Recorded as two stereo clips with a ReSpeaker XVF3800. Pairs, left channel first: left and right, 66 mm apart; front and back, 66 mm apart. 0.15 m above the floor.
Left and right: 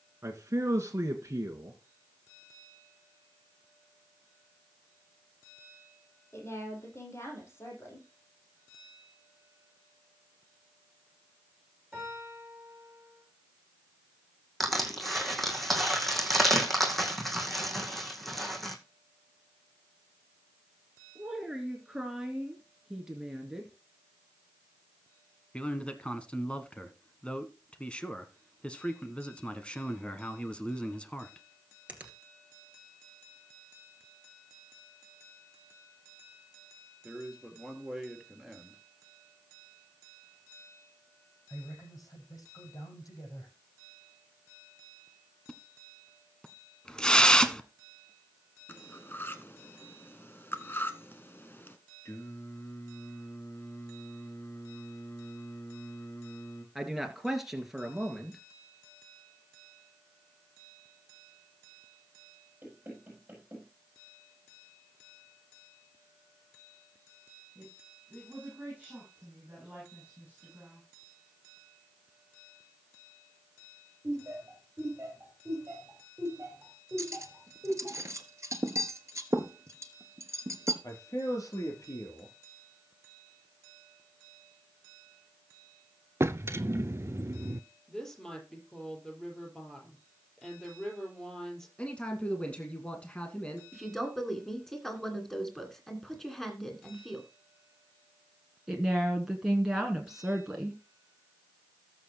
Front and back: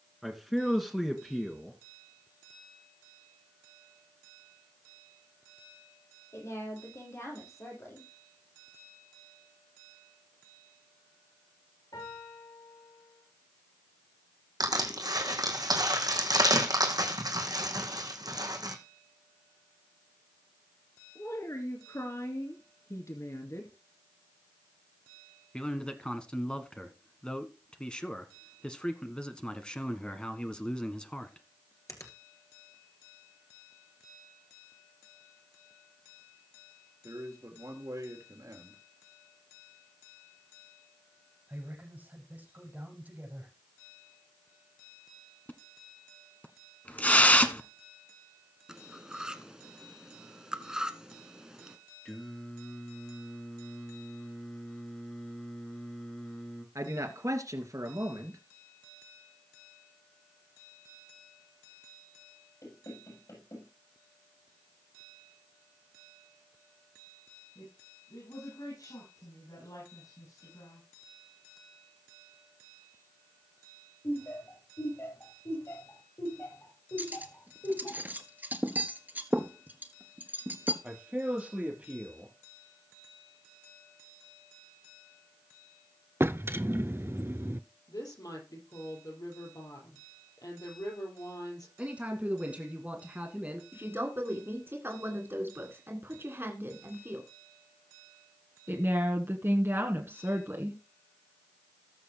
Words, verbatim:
I fearlessly appeal. It narrowed the thing down absurdly. Why are you crying? He demanded. She learned that Coniston loved her, though, to be sure, his frequent visits might have shown her how he was losing his heart. There is but one way it can end. I reckon us had best go down together. I do not question for a moment. It, it was a great shock to me, that likeness, Mister Graff. I fearlessly appeal. This might be called the river bottom, and the river winds. Anytime through the winter you want to have him in. If you don't believe me, take out one of those books and put your hand in and feel. It narrowed the thing down absurdly.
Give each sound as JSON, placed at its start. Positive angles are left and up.
{"t": 0.2, "sound": "a man speaking", "azimuth_deg": -85, "distance_m": 1.4}
{"t": 6.3, "sound": "a woman speaking", "azimuth_deg": 40, "distance_m": 5.0}
{"t": 11.9, "sound": "a piano", "azimuth_deg": -10, "distance_m": 9.5}
{"t": 14.6, "sound": "crushing", "azimuth_deg": 175, "distance_m": 2.0}
{"t": 21.1, "sound": "a woman speaking", "azimuth_deg": -10, "distance_m": 1.9}
{"t": 25.5, "sound": "a man speaking", "azimuth_deg": 50, "distance_m": 1.0}
{"t": 31.9, "sound": "a finger snap", "azimuth_deg": -25, "distance_m": 2.0}
{"t": 37.0, "sound": "a man speaking", "azimuth_deg": 180, "distance_m": 3.0}
{"t": 41.5, "sound": "a woman speaking", "azimuth_deg": 115, "distance_m": 6.0}
{"t": 45.5, "sound": "a splash", "azimuth_deg": 30, "distance_m": 0.9}
{"t": 48.7, "sound": "cutlery clinking", "azimuth_deg": 110, "distance_m": 0.9}
{"t": 52.0, "sound": "singing", "azimuth_deg": 75, "distance_m": 1.9}
{"t": 56.8, "sound": "a man speaking", "azimuth_deg": -175, "distance_m": 2.0}
{"t": 62.6, "sound": "knocking", "azimuth_deg": -25, "distance_m": 5.5}
{"t": 67.5, "sound": "a woman speaking", "azimuth_deg": -20, "distance_m": 9.5}
{"t": 74.0, "sound": "laughter", "azimuth_deg": -40, "distance_m": 3.5}
{"t": 77.0, "sound": "cutlery clinking", "azimuth_deg": -125, "distance_m": 1.3}
{"t": 80.8, "sound": "a man speaking", "azimuth_deg": 110, "distance_m": 3.0}
{"t": 86.2, "sound": "a drawer", "azimuth_deg": -130, "distance_m": 0.5}
{"t": 87.9, "sound": "a woman speaking", "azimuth_deg": 5, "distance_m": 4.0}
{"t": 91.8, "sound": "a man speaking", "azimuth_deg": 140, "distance_m": 1.4}
{"t": 93.7, "sound": "a woman speaking", "azimuth_deg": 170, "distance_m": 2.0}
{"t": 98.7, "sound": "a woman speaking", "azimuth_deg": -170, "distance_m": 1.3}